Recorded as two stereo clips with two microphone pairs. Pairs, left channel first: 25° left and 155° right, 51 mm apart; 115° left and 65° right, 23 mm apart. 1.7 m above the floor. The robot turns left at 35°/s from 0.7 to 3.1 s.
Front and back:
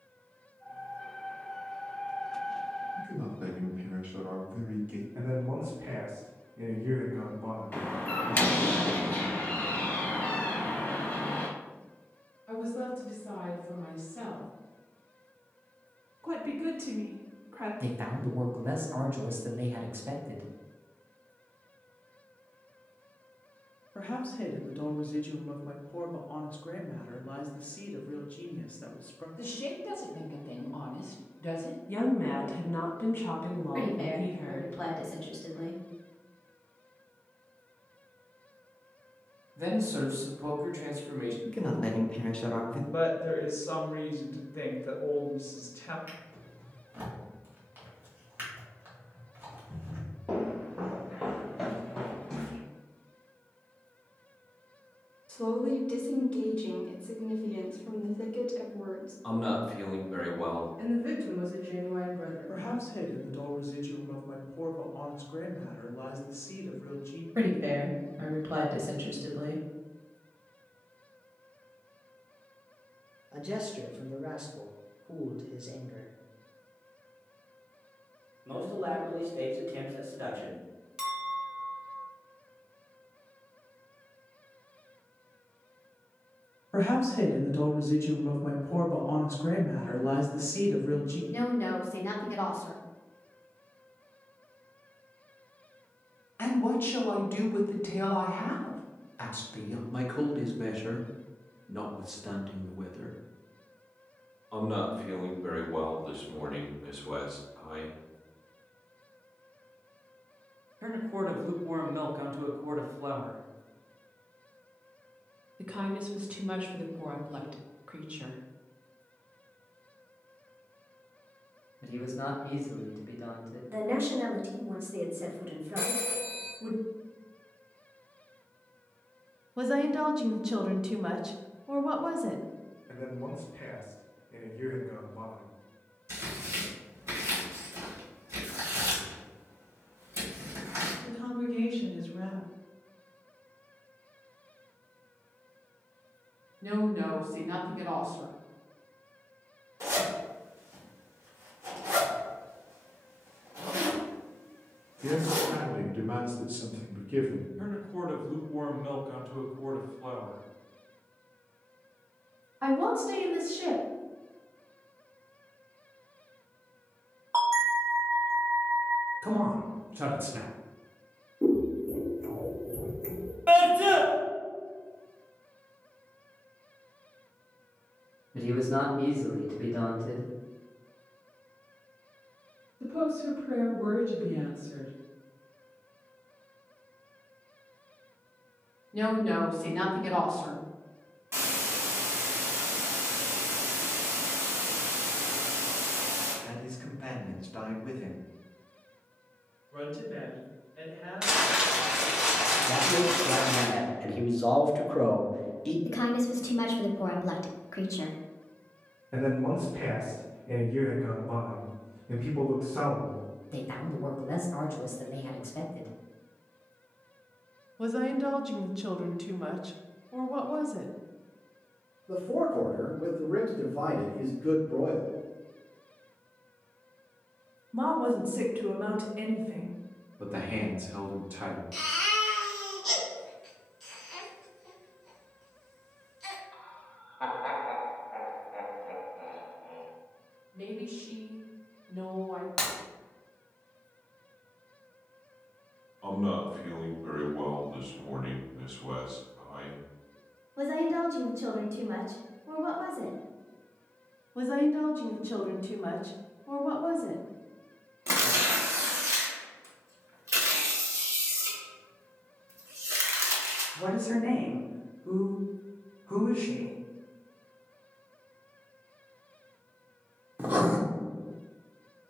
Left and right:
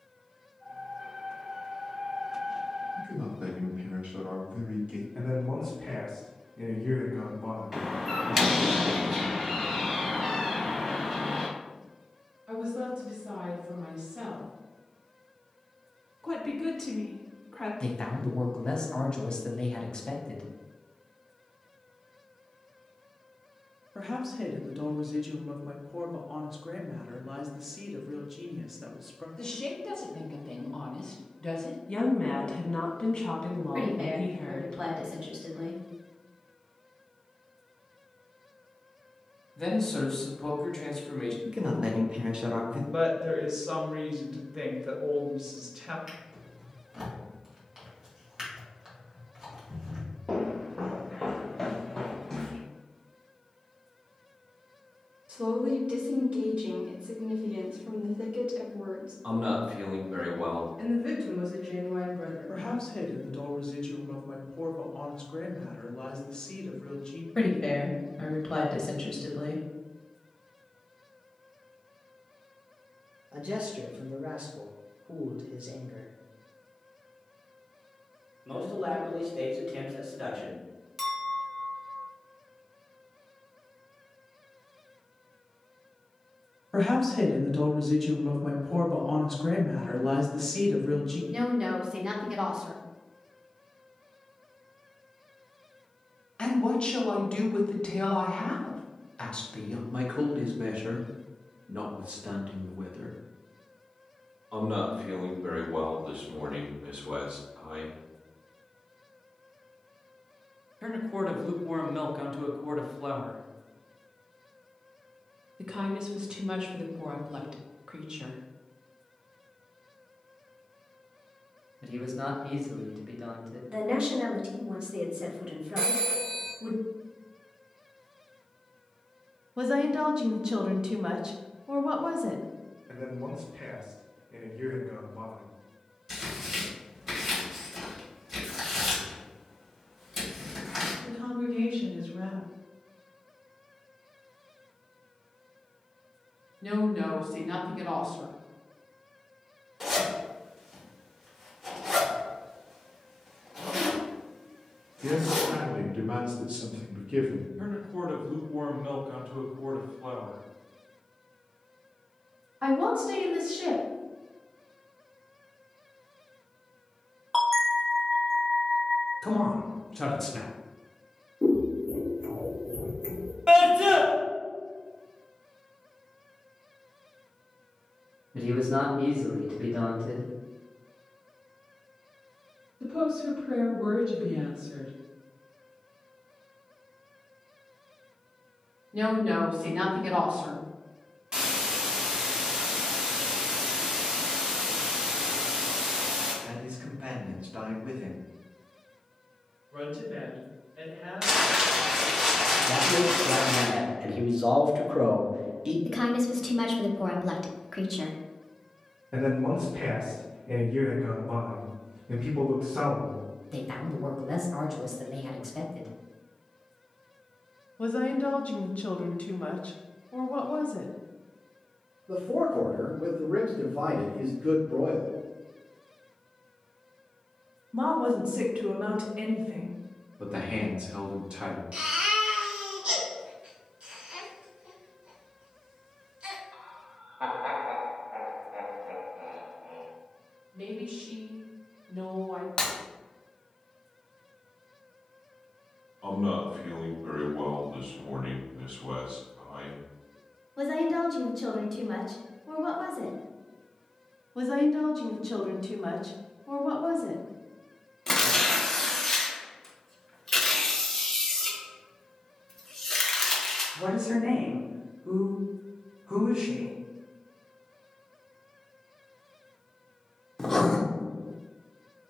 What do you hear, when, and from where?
3.0 s a man speaking: 90° right, 1.5 m; by 5.0 s 95° right, 1.5 m
5.2 s a man speaking: straight behind, 1.0 m
7.7 s a door slam: 5° right, 1.3 m
12.5 s a woman speaking: 35° right, 1.5 m
16.2 s a woman speaking: 160° right, 0.9 m
17.8 s a man speaking: 165° left, 0.7 m
23.9 s a woman speaking: 5° left, 0.6 m
29.4 s a woman speaking: 50° left, 0.9 m
31.9 s a woman speaking: 65° left, 1.0 m
33.7 s a woman speaking: 50° right, 1.1 m
39.6 s a man speaking: 175° right, 1.0 m
41.5 s a man speaking: 35° right, 0.8 m
42.9 s a woman speaking: straight ahead, 0.9 m
46.1 s a drawer: 120° right, 1.3 m
50.3 s footsteps: 125° right, 1.8 m; by 52.6 s 55° left, 1.7 m
55.3 s a woman speaking: 35° right, 1.1 m
59.2 s a man speaking: 55° right, 1.0 m
60.8 s a woman speaking: 120° right, 1.1 m
62.5 s a woman speaking: 60° left, 0.8 m
67.3 s a woman speaking: 175° right, 0.9 m
73.3 s a man speaking: 80° right, 0.9 m
78.5 s a man speaking: 125° right, 1.5 m
81.0 s a clink: 95° right, 0.8 m
86.7 s a woman speaking: 30° left, 0.9 m
91.3 s a woman speaking: 5° right, 0.8 m
96.4 s a woman speaking: 70° left, 0.8 m
99.9 s a man speaking: 70° right, 0.9 m
104.5 s a man speaking: 70° right, 1.3 m
110.8 s a man speaking: 140° right, 0.6 m
115.6 s a woman speaking: 95° right, 0.6 m
121.8 s a man speaking: 10° left, 0.9 m
123.7 s a woman speaking: 110° right, 0.9 m
125.8 s a phone ringing: 120° right, 1.7 m
129.6 s a woman speaking: 80° right, 0.5 m
132.9 s a man speaking: 15° right, 0.9 m
136.1 s tearing paper: 140° right, 1.6 m
141.0 s a woman speaking: 55° right, 1.4 m
146.6 s a woman speaking: 150° right, 0.9 m
149.8 s a zipper: 140° right, 1.4 m
155.0 s a man speaking: 95° right, 1.3 m
157.6 s a man speaking: 65° right, 1.4 m
162.6 s a woman speaking: 95° right, 1.7 m
167.3 s a bell: 150° right, 0.6 m
169.2 s a man speaking: 170° right, 0.7 m
171.4 s scissors: 75° right, 0.7 m
173.5 s a scream: 95° right, 0.8 m
178.3 s a man speaking: 55° right, 1.1 m
182.8 s a woman speaking: 105° right, 1.7 m
188.9 s a woman speaking: 50° right, 1.7 m
191.3 s a hiss: 115° right, 1.1 m
196.4 s a man speaking: 45° right, 1.0 m
199.7 s a woman speaking: 45° right, 1.9 m
201.2 s crumpling: 90° right, 1.0 m
202.7 s a man speaking: 40° right, 0.6 m
205.8 s a woman speaking: 20° left, 0.6 m
209.1 s a man speaking: 70° right, 1.2 m
213.5 s a man speaking: 15° left, 0.9 m
217.8 s a woman speaking: 125° left, 0.5 m
222.1 s a man speaking: 40° right, 1.8 m
227.7 s a woman speaking: 95° right, 0.8 m
230.2 s a man speaking: 105° right, 1.2 m
231.7 s a baby crying: 60° right, 1.6 m
236.5 s laughter: 50° right, 1.1 m
240.5 s a woman speaking: 90° right, 1.9 m
242.6 s breaking glass: 95° left, 1.0 m
246.0 s a man speaking: 70° right, 1.7 m
250.6 s a woman speaking: 155° right, 1.0 m
254.3 s a woman speaking: 30° left, 0.8 m
258.1 s tearing paper: 170° right, 0.9 m
263.8 s a woman speaking: 25° right, 0.9 m
270.4 s writing: 170° right, 0.7 m